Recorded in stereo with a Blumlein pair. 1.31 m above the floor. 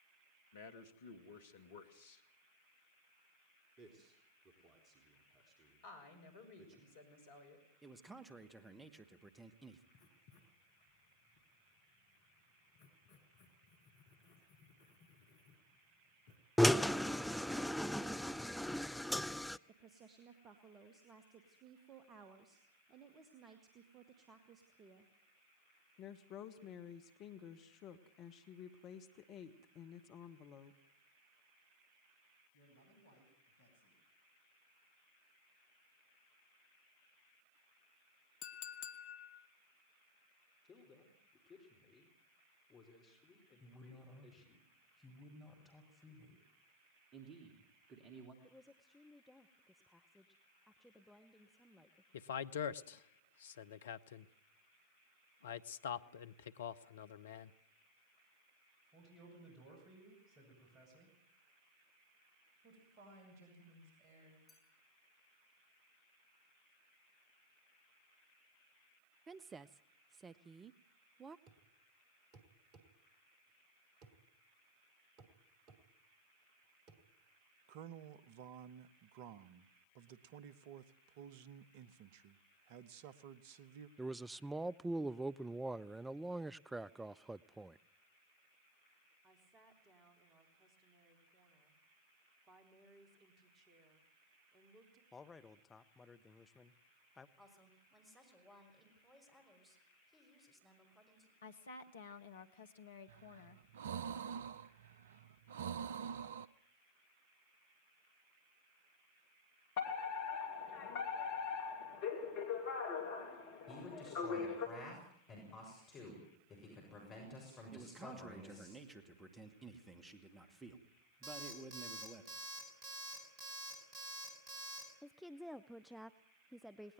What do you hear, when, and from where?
0.5 s a man speaking: 60° left, 2.5 m
3.8 s a man speaking: 25° right, 4 m
5.8 s a woman speaking: 55° left, 6 m
7.8 s a man speaking: 5° right, 1.5 m
9.9 s writing: 50° left, 4 m
16.6 s a drill: 5° left, 0.5 m
19.7 s a woman speaking: 20° right, 2 m
26.0 s a woman speaking: 35° left, 1.5 m
32.5 s a man speaking: 70° left, 8 m
38.4 s a clink: 45° left, 1.1 m
40.6 s a man speaking: 25° left, 4 m
43.6 s a man speaking: 10° left, 6 m
47.1 s a man speaking: 25° right, 3 m
48.4 s a woman speaking: 5° left, 1.4 m
52.1 s a man speaking: 60° left, 0.8 m
58.9 s a man speaking: 20° right, 8 m
62.6 s a woman speaking: 45° right, 8 m
64.5 s a clink: 20° left, 9.5 m
69.3 s a woman speaking: 15° right, 0.7 m
71.5 s a thud: 35° right, 2.5 m
77.7 s a man speaking: 50° right, 1.1 m
84.0 s a man speaking: 5° right, 0.5 m
89.2 s a woman speaking: 25° right, 4.5 m
95.1 s a man speaking: 15° left, 1.2 m
97.4 s a woman speaking: 5° right, 6 m
101.4 s a woman speaking: 60° left, 1.4 m
103.1 s breathing: 65° right, 0.6 m
109.8 s a fire alarm: 50° left, 3 m
113.7 s a man speaking: 30° left, 7 m
117.7 s a man speaking: 10° right, 2.5 m
121.2 s an alarm clock: 35° right, 6.5 m
125.0 s a woman speaking: 5° left, 0.6 m